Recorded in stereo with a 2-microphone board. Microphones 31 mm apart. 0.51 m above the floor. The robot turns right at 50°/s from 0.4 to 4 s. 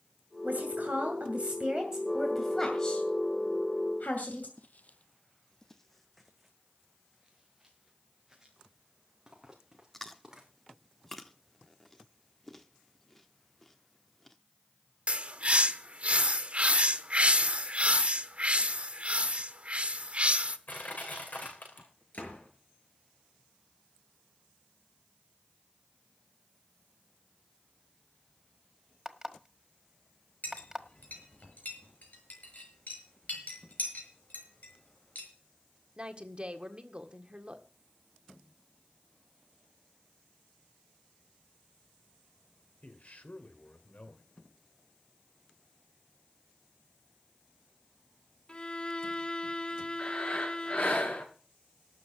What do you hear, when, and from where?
0.4 s a woman speaking: 95° right, 2.5 m; by 4.5 s 80° left, 2.5 m
4.6 s footsteps: 60° left (ahead or behind), 1.1 m; by 10.5 s 15° right (ahead or behind), 7.5 m
9.9 s chewing: 10° left (ahead or behind), 1.1 m
15.1 s a bird: 45° right (ahead or behind), 0.9 m
20.7 s crushing: 75° left (ahead or behind), 6 m
22.1 s a door slam: 60° left (ahead or behind), 5.5 m
29.1 s an alarm clock: 20° right (ahead or behind), 1.3 m
30.4 s a clink: 65° left (ahead or behind), 6 m
36.0 s a woman speaking: 35° right (ahead or behind), 1.6 m
42.8 s a man speaking: 55° left (ahead or behind), 2 m
48.5 s a violin: 30° left (ahead or behind), 1.0 m
50.0 s breathing: 60° left (ahead or behind), 4.5 m